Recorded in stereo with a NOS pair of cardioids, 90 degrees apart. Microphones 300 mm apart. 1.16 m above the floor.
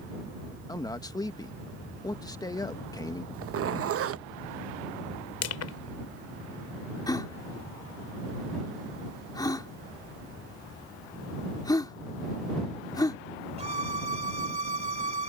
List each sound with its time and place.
0.7 s a man speaking: 15° left
3.3 s a zipper: 50° right
5.4 s crushing: 55° left
7.1 s a gasp: 15° left
13.6 s a violin: 20° right